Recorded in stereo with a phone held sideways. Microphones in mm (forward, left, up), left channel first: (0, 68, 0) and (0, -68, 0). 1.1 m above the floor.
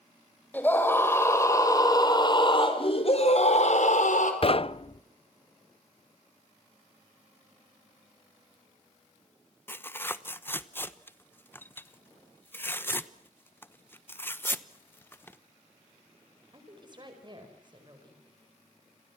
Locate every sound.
0.5 s a scream: 10° left (ahead or behind), 6 m; by 4.3 s 70° left (ahead or behind), 4 m
4.4 s knocking: 45° left (ahead or behind), 0.5 m
9.7 s tearing paper: 15° left (ahead or behind), 1.0 m
16.5 s a woman speaking: 35° right (ahead or behind), 5 m